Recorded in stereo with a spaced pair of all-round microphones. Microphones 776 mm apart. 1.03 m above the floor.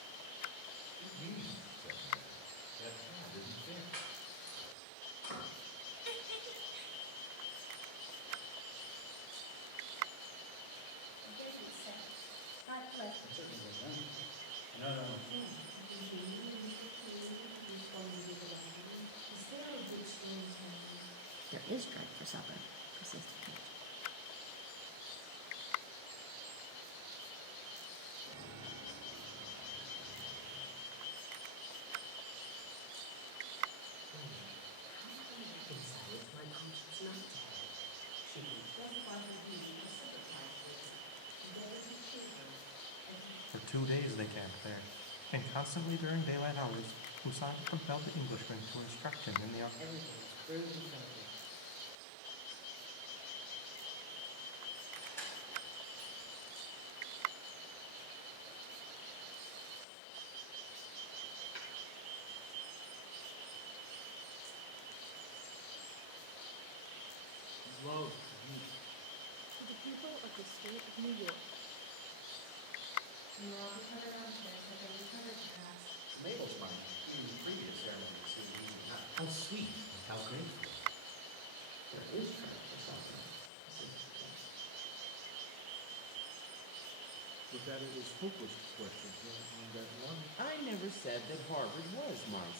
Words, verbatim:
There is bread for supper. This is the page. My conscience not she can justify her duty to sympathize with and go with her children. For two days they camped there, and constantly during daylight hours, Usanga compelled the Englishman to instruct him in the art. Everything is clearly developed. Love to the people of the state of New York. Mabel's mine, even the previous ceremony seemed easy enough. How sweet, how grateful. There is credit for something. But that it is hopeless to question him on that one. I never said that Harvard was my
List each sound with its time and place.
1.0 s a man speaking: 10° left (ahead or behind), 3 m
3.9 s chopping: 50° right (ahead or behind), 6.5 m
6.0 s a giggle: 15° right (ahead or behind), 0.8 m
11.2 s a woman speaking: 55° left (ahead or behind), 2.5 m
13.2 s a man speaking: 45° left (ahead or behind), 4.5 m
15.3 s a woman speaking: 40° right (ahead or behind), 3.5 m
21.5 s a woman speaking: 15° right (ahead or behind), 0.9 m
28.2 s a chime: 25° right (ahead or behind), 6.5 m
34.1 s a woman speaking: 70° right (ahead or behind), 3.5 m
38.8 s a woman speaking: 50° left (ahead or behind), 2.5 m
43.5 s a man speaking: 35° left (ahead or behind), 0.8 m
49.8 s a man speaking: 10° right (ahead or behind), 2.5 m
55.0 s keys jangling: 5° left (ahead or behind), 4.5 m
61.5 s tapping: 60° left (ahead or behind), 3 m
67.7 s a man speaking: 20° left (ahead or behind), 1.2 m
69.6 s a woman speaking: 80° right, 0.8 m
73.4 s a woman speaking: 15° left (ahead or behind), 7.5 m
76.2 s a man speaking: 50° right (ahead or behind), 1.8 m
79.2 s a man speaking: 20° right (ahead or behind), 2.5 m
81.9 s a woman speaking: 65° right (ahead or behind), 3.5 m
87.5 s a man speaking: 20° right (ahead or behind), 1.2 m
90.4 s a woman speaking: 10° left (ahead or behind), 0.8 m